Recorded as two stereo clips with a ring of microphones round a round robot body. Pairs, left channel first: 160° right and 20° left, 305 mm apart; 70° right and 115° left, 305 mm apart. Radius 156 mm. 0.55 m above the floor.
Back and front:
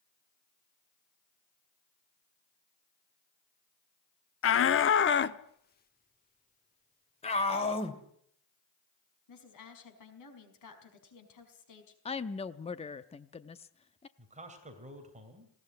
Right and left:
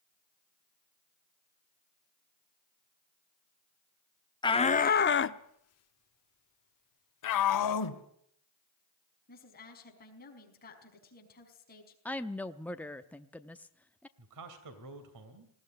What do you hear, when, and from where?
4.4 s a shout: 140° right, 0.8 m; by 8.0 s 85° right, 2 m
9.3 s a woman speaking: 130° right, 5 m
12.1 s a woman speaking: 145° right, 0.7 m
14.2 s a man speaking: 90° left, 2.5 m